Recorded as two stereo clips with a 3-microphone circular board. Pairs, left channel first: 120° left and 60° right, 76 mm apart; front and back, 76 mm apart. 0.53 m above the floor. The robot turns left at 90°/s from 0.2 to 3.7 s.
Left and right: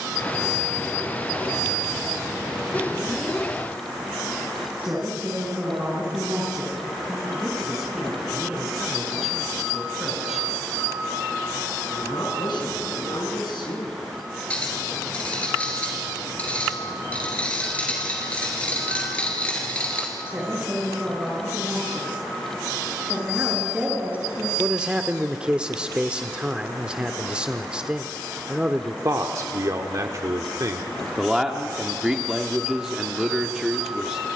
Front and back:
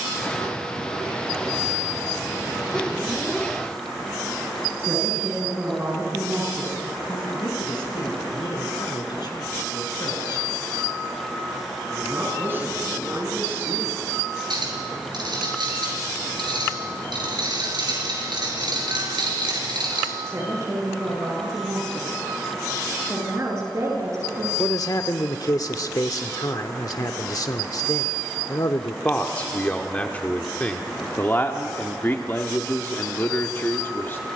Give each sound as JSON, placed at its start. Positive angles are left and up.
{"t": 4.8, "sound": "a woman speaking", "azimuth_deg": -125, "distance_m": 7.0}
{"t": 7.1, "sound": "a woman speaking", "azimuth_deg": 25, "distance_m": 6.5}
{"t": 11.9, "sound": "a man speaking", "azimuth_deg": 120, "distance_m": 6.0}
{"t": 14.5, "sound": "a clink", "azimuth_deg": -165, "distance_m": 7.0}
{"t": 20.3, "sound": "a woman speaking", "azimuth_deg": -130, "distance_m": 8.0}
{"t": 24.6, "sound": "a man speaking", "azimuth_deg": 15, "distance_m": 1.0}
{"t": 29.1, "sound": "a man speaking", "azimuth_deg": -65, "distance_m": 1.4}
{"t": 31.2, "sound": "a man speaking", "azimuth_deg": 15, "distance_m": 1.4}